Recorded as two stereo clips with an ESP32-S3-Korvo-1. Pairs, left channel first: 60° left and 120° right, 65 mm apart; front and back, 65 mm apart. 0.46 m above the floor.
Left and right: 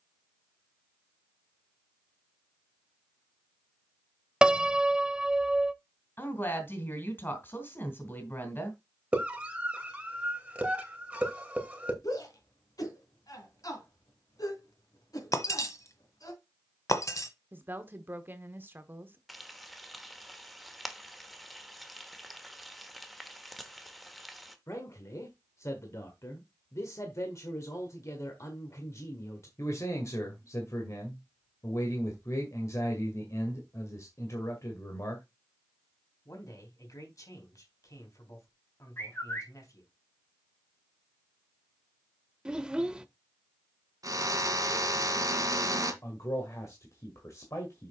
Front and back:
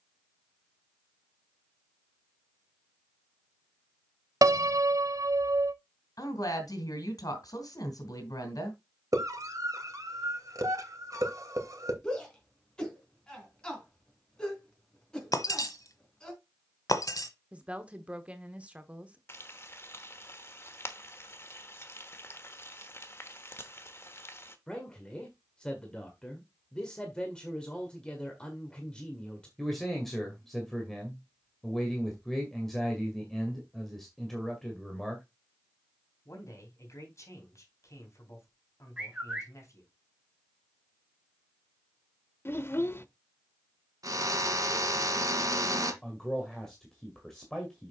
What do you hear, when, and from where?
4.4 s a piano: 165° left, 0.6 m
6.2 s a woman speaking: 5° left, 2.5 m
9.1 s a scream: 170° left, 3 m
12.0 s a shout: 80° left, 3.5 m
15.3 s breaking glass: 25° left, 1.2 m
17.5 s a woman speaking: 130° right, 1.1 m
19.3 s frying: 30° right, 1.1 m
24.7 s a man speaking: 70° left, 1.6 m
29.6 s a man speaking: 85° left, 2.0 m
36.2 s a man speaking: 35° left, 3.5 m
39.0 s a bird: 105° left, 3 m
42.5 s a child speaking: 45° right, 0.7 m
44.0 s a drill: 150° right, 1.8 m
46.0 s a man speaking: 80° left, 1.9 m